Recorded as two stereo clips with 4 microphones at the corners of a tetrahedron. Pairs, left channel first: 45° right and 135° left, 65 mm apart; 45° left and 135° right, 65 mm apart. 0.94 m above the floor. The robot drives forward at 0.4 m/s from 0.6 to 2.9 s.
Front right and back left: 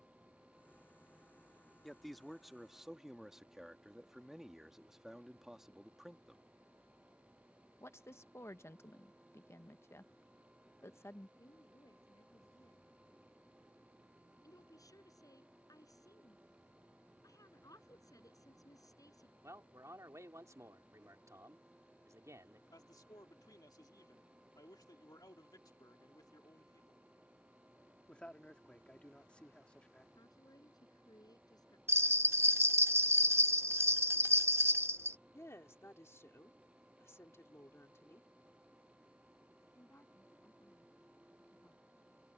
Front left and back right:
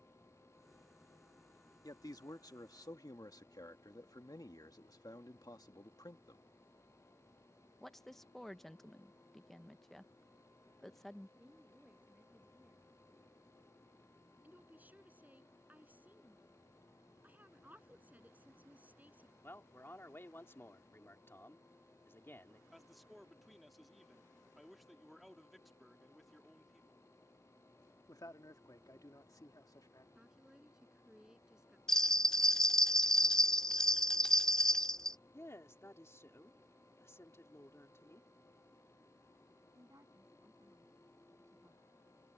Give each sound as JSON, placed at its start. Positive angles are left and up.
{"t": 1.8, "sound": "a man speaking", "azimuth_deg": 40}
{"t": 7.8, "sound": "a woman speaking", "azimuth_deg": -40}
{"t": 11.4, "sound": "a woman speaking", "azimuth_deg": -65}
{"t": 14.4, "sound": "a woman speaking", "azimuth_deg": -70}
{"t": 19.4, "sound": "a man speaking", "azimuth_deg": 100}
{"t": 22.7, "sound": "a man speaking", "azimuth_deg": -45}
{"t": 28.1, "sound": "a man speaking", "azimuth_deg": 25}
{"t": 30.1, "sound": "a woman speaking", "azimuth_deg": -55}
{"t": 31.9, "sound": "a bell", "azimuth_deg": 120}
{"t": 35.3, "sound": "a woman speaking", "azimuth_deg": 0}
{"t": 39.8, "sound": "a woman speaking", "azimuth_deg": -100}